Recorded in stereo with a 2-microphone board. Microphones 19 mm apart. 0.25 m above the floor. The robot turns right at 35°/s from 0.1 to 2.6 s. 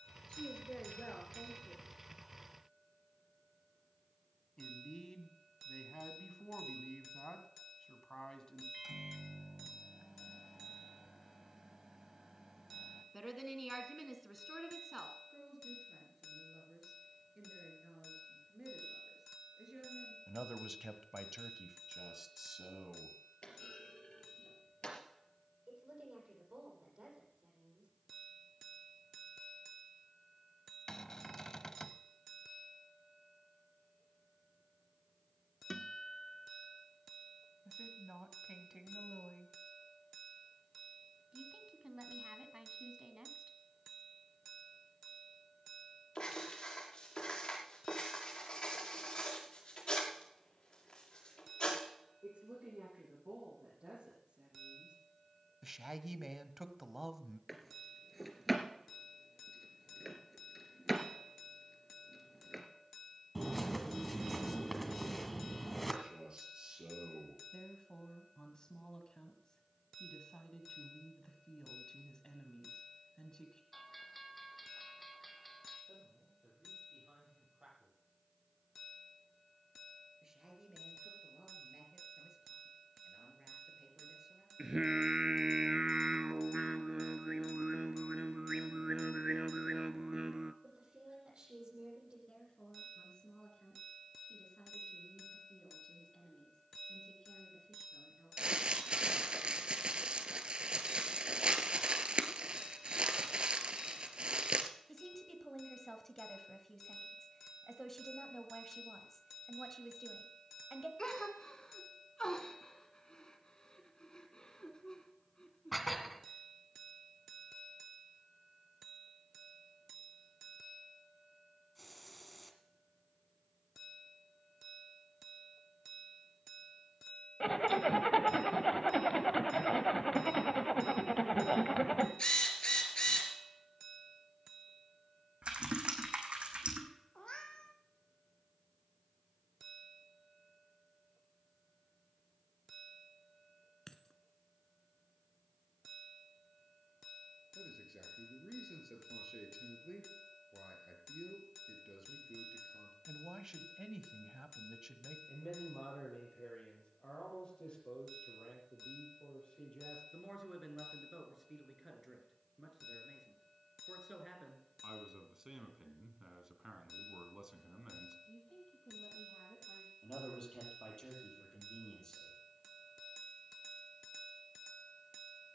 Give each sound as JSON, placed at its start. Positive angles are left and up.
{"t": 0.3, "sound": "a woman speaking", "azimuth_deg": 75, "distance_m": 3.5}
{"t": 4.6, "sound": "a man speaking", "side_deg": 35, "distance_m": 1.8}
{"t": 8.7, "sound": "a microwave", "side_deg": -30, "distance_m": 1.2}
{"t": 13.1, "sound": "a woman speaking", "side_deg": 0, "distance_m": 2.0}
{"t": 15.3, "sound": "a woman speaking", "side_deg": -20, "distance_m": 4.5}
{"t": 20.3, "sound": "a man speaking", "side_deg": -10, "distance_m": 1.0}
{"t": 21.9, "sound": "a man speaking", "side_deg": -20, "distance_m": 1.6}
{"t": 23.4, "sound": "a clunk", "side_deg": 65, "distance_m": 4.0}
{"t": 25.7, "sound": "a woman speaking", "side_deg": -80, "distance_m": 7.5}
{"t": 30.9, "sound": "a cupboard door", "side_deg": 35, "distance_m": 0.6}
{"t": 35.7, "sound": "a guitar", "side_deg": 35, "distance_m": 0.7}
{"t": 37.6, "sound": "a woman speaking", "side_deg": -30, "distance_m": 1.4}
{"t": 41.3, "sound": "a woman speaking", "side_deg": -50, "distance_m": 1.7}
{"t": 46.1, "sound": "writing", "side_deg": 55, "distance_m": 6.0}
{"t": 52.2, "sound": "a woman speaking", "side_deg": -85, "distance_m": 7.5}
{"t": 55.6, "sound": "a man speaking", "side_deg": -15, "distance_m": 1.1}
{"t": 57.5, "sound": "a drawer", "side_deg": 5, "distance_m": 2.0}
{"t": 63.4, "sound": "a bird", "side_deg": 5, "distance_m": 2.0}
{"t": 66.0, "sound": "a man speaking", "side_deg": -55, "distance_m": 6.0}
{"t": 67.5, "sound": "a woman speaking", "side_deg": 45, "distance_m": 1.6}
{"t": 73.7, "sound": "a bell", "side_deg": 5, "distance_m": 1.6}
{"t": 75.9, "sound": "a man speaking", "side_deg": -75, "distance_m": 6.5}
{"t": 80.2, "sound": "a man speaking", "side_deg": -25, "distance_m": 5.0}
{"t": 84.6, "sound": "singing", "side_deg": -45, "distance_m": 0.6}
{"t": 90.6, "sound": "a woman speaking", "side_deg": -70, "distance_m": 9.5}
{"t": 92.3, "sound": "a woman speaking", "side_deg": 50, "distance_m": 3.5}
{"t": 98.4, "sound": "crumpling", "side_deg": -75, "distance_m": 1.2}
{"t": 104.9, "sound": "a woman speaking", "side_deg": 20, "distance_m": 1.4}
{"t": 111.0, "sound": "a gasp", "side_deg": 45, "distance_m": 2.0}
{"t": 115.7, "sound": "dishes clattering", "side_deg": 0, "distance_m": 1.6}
{"t": 121.8, "sound": "a hiss", "side_deg": 0, "distance_m": 1.8}
{"t": 127.4, "sound": "a zipper", "side_deg": 20, "distance_m": 0.9}
{"t": 132.2, "sound": "a drill", "side_deg": 55, "distance_m": 4.0}
{"t": 135.4, "sound": "typing on a keyboard", "side_deg": -90, "distance_m": 2.5}
{"t": 137.2, "sound": "a cat meowing", "side_deg": 60, "distance_m": 2.0}
{"t": 143.9, "sound": "a dropped coin", "side_deg": 30, "distance_m": 0.8}
{"t": 147.6, "sound": "a man speaking", "side_deg": 5, "distance_m": 4.0}
{"t": 153.1, "sound": "a man speaking", "side_deg": -30, "distance_m": 1.1}
{"t": 155.3, "sound": "a man speaking", "side_deg": 70, "distance_m": 6.0}
{"t": 160.1, "sound": "a man speaking", "side_deg": 0, "distance_m": 4.0}
{"t": 164.8, "sound": "a man speaking", "side_deg": -30, "distance_m": 2.5}
{"t": 168.2, "sound": "a woman speaking", "side_deg": 70, "distance_m": 7.5}
{"t": 170.0, "sound": "a man speaking", "side_deg": 40, "distance_m": 6.0}